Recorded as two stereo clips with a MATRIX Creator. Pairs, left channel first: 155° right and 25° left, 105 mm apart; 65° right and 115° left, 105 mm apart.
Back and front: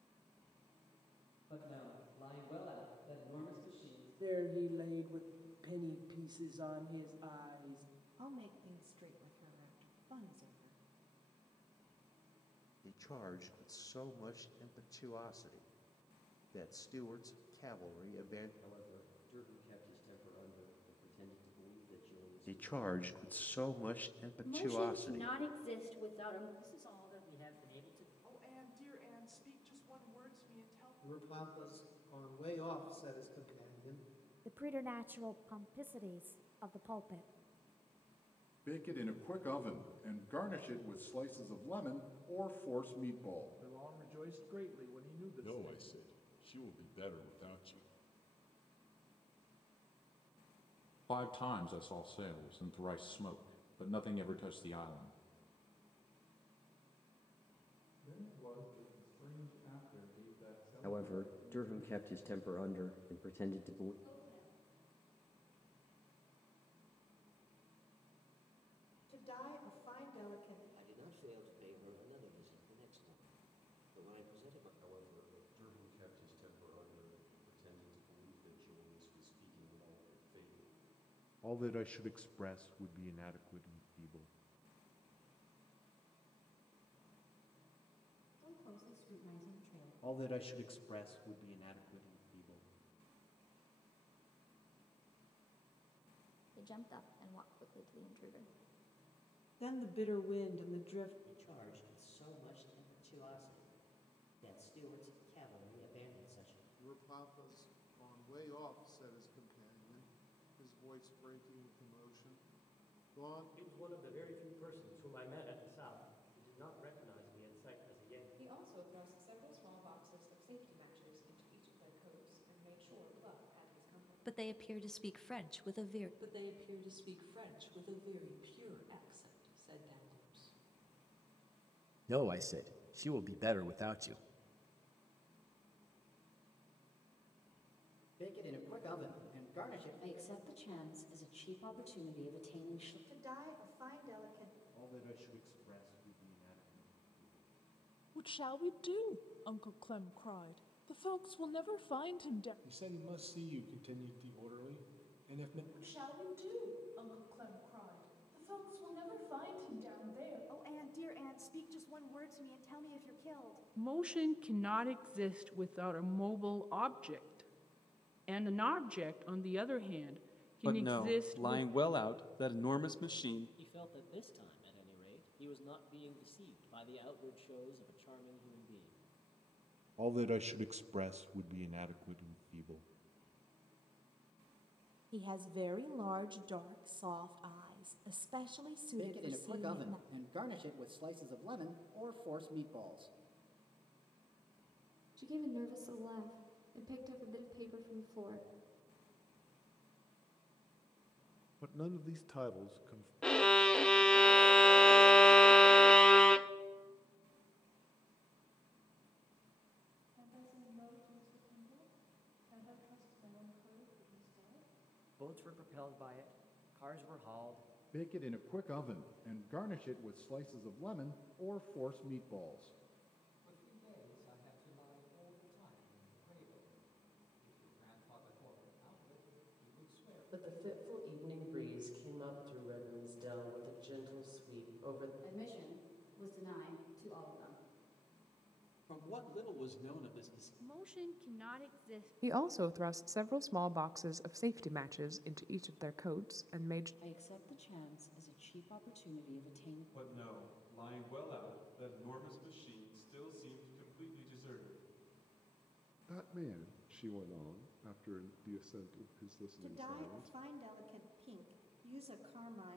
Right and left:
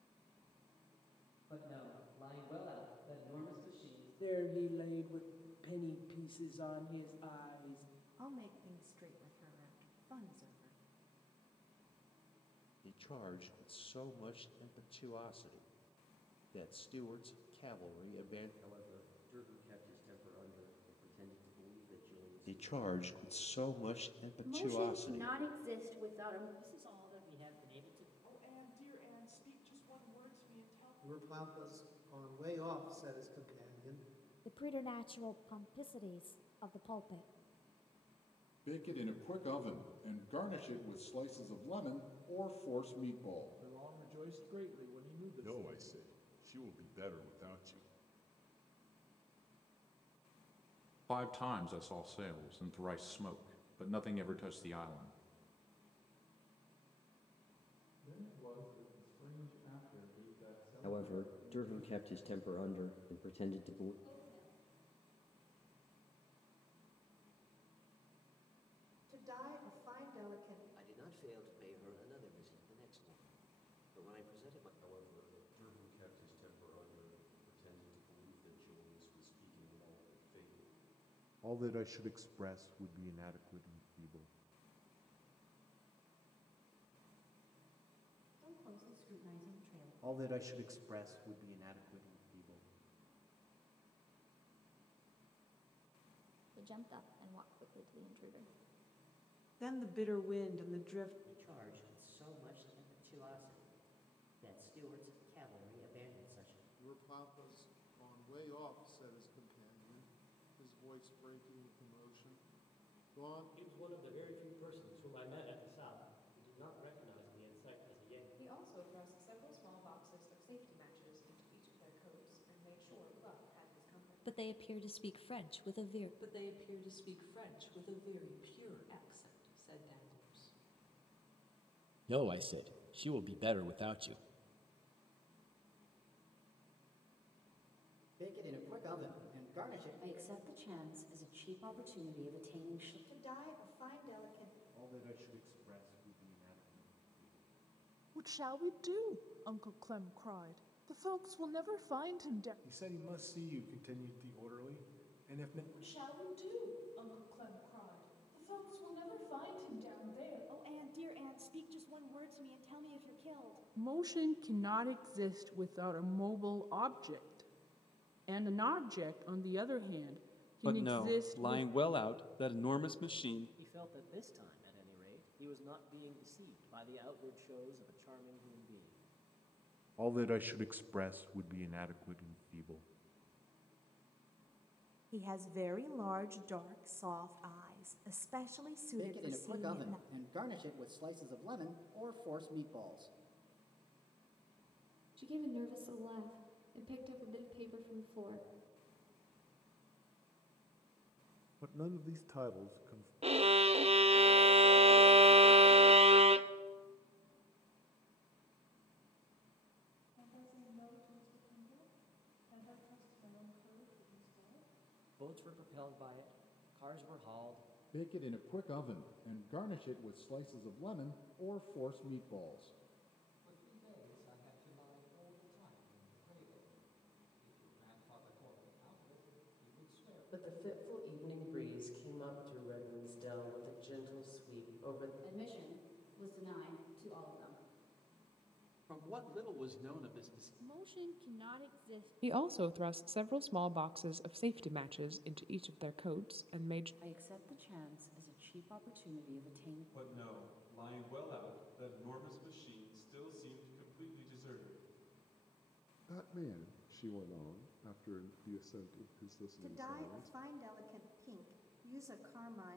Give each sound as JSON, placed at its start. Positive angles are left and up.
{"t": 1.5, "sound": "a man speaking", "azimuth_deg": -120, "distance_m": 5.0}
{"t": 4.2, "sound": "a woman speaking", "azimuth_deg": -30, "distance_m": 2.0}
{"t": 8.2, "sound": "a woman speaking", "azimuth_deg": 45, "distance_m": 1.8}
{"t": 12.8, "sound": "a man speaking", "azimuth_deg": -100, "distance_m": 1.2}
{"t": 18.6, "sound": "a man speaking", "azimuth_deg": 180, "distance_m": 3.0}
{"t": 22.5, "sound": "a man speaking", "azimuth_deg": -80, "distance_m": 1.1}
{"t": 24.4, "sound": "a woman speaking", "azimuth_deg": 175, "distance_m": 3.0}
{"t": 26.6, "sound": "a man speaking", "azimuth_deg": 150, "distance_m": 3.5}
{"t": 28.2, "sound": "a woman speaking", "azimuth_deg": -70, "distance_m": 3.5}
{"t": 31.0, "sound": "a man speaking", "azimuth_deg": 170, "distance_m": 4.0}
{"t": 34.5, "sound": "a woman speaking", "azimuth_deg": -45, "distance_m": 0.7}
{"t": 38.7, "sound": "a man speaking", "azimuth_deg": -85, "distance_m": 1.9}
{"t": 43.6, "sound": "a man speaking", "azimuth_deg": 100, "distance_m": 1.6}
{"t": 45.4, "sound": "a man speaking", "azimuth_deg": 170, "distance_m": 1.5}
{"t": 51.1, "sound": "a man speaking", "azimuth_deg": -160, "distance_m": 1.0}
{"t": 58.0, "sound": "a man speaking", "azimuth_deg": -105, "distance_m": 3.5}
{"t": 60.8, "sound": "a man speaking", "azimuth_deg": -90, "distance_m": 1.0}
{"t": 64.0, "sound": "a woman speaking", "azimuth_deg": -110, "distance_m": 8.5}
{"t": 69.1, "sound": "a woman speaking", "azimuth_deg": 170, "distance_m": 4.0}
{"t": 70.8, "sound": "a man speaking", "azimuth_deg": 20, "distance_m": 2.5}
{"t": 74.8, "sound": "a man speaking", "azimuth_deg": -25, "distance_m": 5.0}
{"t": 81.4, "sound": "a man speaking", "azimuth_deg": 130, "distance_m": 0.6}
{"t": 88.4, "sound": "a woman speaking", "azimuth_deg": -170, "distance_m": 6.0}
{"t": 90.0, "sound": "a man speaking", "azimuth_deg": 170, "distance_m": 2.5}
{"t": 96.6, "sound": "a woman speaking", "azimuth_deg": 155, "distance_m": 1.6}
{"t": 99.6, "sound": "a woman speaking", "azimuth_deg": -155, "distance_m": 1.4}
{"t": 101.2, "sound": "a man speaking", "azimuth_deg": -175, "distance_m": 3.5}
{"t": 106.8, "sound": "a man speaking", "azimuth_deg": -105, "distance_m": 1.7}
{"t": 113.6, "sound": "a man speaking", "azimuth_deg": -90, "distance_m": 4.5}
{"t": 118.4, "sound": "a woman speaking", "azimuth_deg": -20, "distance_m": 6.0}
{"t": 124.2, "sound": "a woman speaking", "azimuth_deg": -70, "distance_m": 0.9}
{"t": 126.2, "sound": "a woman speaking", "azimuth_deg": -25, "distance_m": 3.0}
{"t": 132.1, "sound": "a man speaking", "azimuth_deg": 85, "distance_m": 0.6}
{"t": 138.2, "sound": "a man speaking", "azimuth_deg": 170, "distance_m": 3.5}
{"t": 140.0, "sound": "a woman speaking", "azimuth_deg": 180, "distance_m": 3.5}
{"t": 143.1, "sound": "a woman speaking", "azimuth_deg": -40, "distance_m": 3.5}
{"t": 144.7, "sound": "a man speaking", "azimuth_deg": 180, "distance_m": 2.5}
{"t": 148.2, "sound": "a woman speaking", "azimuth_deg": 165, "distance_m": 0.6}
{"t": 152.6, "sound": "a man speaking", "azimuth_deg": 45, "distance_m": 1.8}
{"t": 155.7, "sound": "a woman speaking", "azimuth_deg": -45, "distance_m": 7.0}
{"t": 160.5, "sound": "a woman speaking", "azimuth_deg": 140, "distance_m": 2.5}
{"t": 163.8, "sound": "a woman speaking", "azimuth_deg": 95, "distance_m": 0.7}
{"t": 170.7, "sound": "a man speaking", "azimuth_deg": -105, "distance_m": 0.8}
{"t": 173.6, "sound": "a man speaking", "azimuth_deg": 170, "distance_m": 1.5}
{"t": 180.0, "sound": "a man speaking", "azimuth_deg": 40, "distance_m": 0.8}
{"t": 185.1, "sound": "a woman speaking", "azimuth_deg": 50, "distance_m": 1.1}
{"t": 189.0, "sound": "a man speaking", "azimuth_deg": 65, "distance_m": 1.4}
{"t": 195.2, "sound": "a woman speaking", "azimuth_deg": 75, "distance_m": 2.0}
{"t": 201.6, "sound": "a man speaking", "azimuth_deg": 115, "distance_m": 0.8}
{"t": 203.2, "sound": "a violin", "azimuth_deg": 120, "distance_m": 0.5}
{"t": 210.1, "sound": "a woman speaking", "azimuth_deg": -35, "distance_m": 3.5}
{"t": 215.2, "sound": "a man speaking", "azimuth_deg": 90, "distance_m": 1.3}
{"t": 217.9, "sound": "a man speaking", "azimuth_deg": -80, "distance_m": 0.8}
{"t": 223.4, "sound": "a man speaking", "azimuth_deg": -110, "distance_m": 9.0}
{"t": 230.3, "sound": "a woman speaking", "azimuth_deg": -25, "distance_m": 4.0}
{"t": 235.2, "sound": "a woman speaking", "azimuth_deg": -100, "distance_m": 9.5}
{"t": 238.9, "sound": "a man speaking", "azimuth_deg": -170, "distance_m": 2.5}
{"t": 240.6, "sound": "a woman speaking", "azimuth_deg": 100, "distance_m": 0.9}
{"t": 242.2, "sound": "a woman speaking", "azimuth_deg": 85, "distance_m": 0.5}
{"t": 247.0, "sound": "a woman speaking", "azimuth_deg": -175, "distance_m": 1.9}
{"t": 249.9, "sound": "a man speaking", "azimuth_deg": -120, "distance_m": 7.5}
{"t": 256.1, "sound": "a man speaking", "azimuth_deg": -50, "distance_m": 0.8}
{"t": 259.6, "sound": "a woman speaking", "azimuth_deg": 50, "distance_m": 2.0}